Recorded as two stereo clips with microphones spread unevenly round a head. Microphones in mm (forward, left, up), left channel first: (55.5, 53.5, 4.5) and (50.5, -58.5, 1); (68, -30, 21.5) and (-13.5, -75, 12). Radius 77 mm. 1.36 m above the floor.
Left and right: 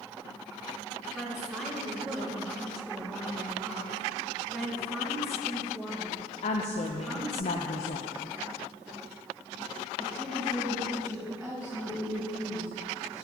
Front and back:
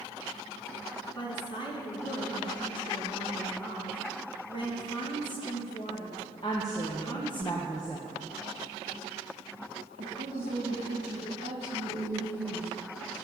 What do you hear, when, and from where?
1.1 s a woman speaking: 5° right, 2 m
6.4 s a woman speaking: 85° left, 0.5 m
10.0 s a woman speaking: 175° right, 2 m